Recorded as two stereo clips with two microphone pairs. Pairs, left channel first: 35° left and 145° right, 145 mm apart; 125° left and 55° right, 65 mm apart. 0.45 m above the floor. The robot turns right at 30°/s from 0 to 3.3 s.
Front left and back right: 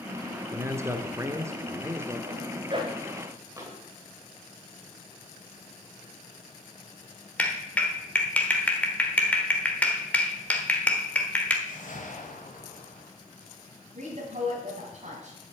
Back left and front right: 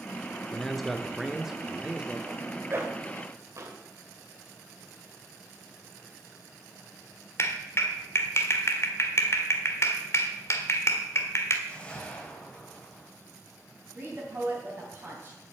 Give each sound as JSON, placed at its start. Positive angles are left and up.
{"t": 0.5, "sound": "a man speaking", "azimuth_deg": -160, "distance_m": 0.8}
{"t": 2.3, "sound": "a zipper", "azimuth_deg": -115, "distance_m": 2.5}
{"t": 7.4, "sound": "a clap", "azimuth_deg": 110, "distance_m": 1.4}
{"t": 11.7, "sound": "a whoosh", "azimuth_deg": 55, "distance_m": 2.5}
{"t": 13.9, "sound": "a woman speaking", "azimuth_deg": -110, "distance_m": 3.0}